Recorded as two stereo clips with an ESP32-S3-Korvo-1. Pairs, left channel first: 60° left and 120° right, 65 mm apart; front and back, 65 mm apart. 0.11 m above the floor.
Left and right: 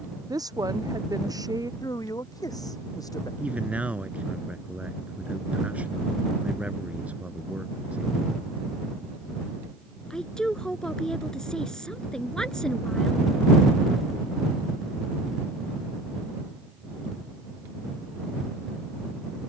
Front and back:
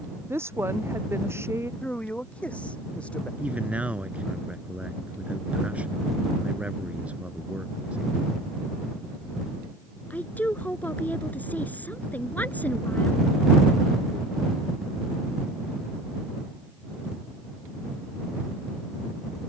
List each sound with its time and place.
0.3 s a woman speaking: 130° right
1.8 s a man speaking: 70° left
3.4 s a man speaking: 145° right
10.1 s a woman speaking: 5° right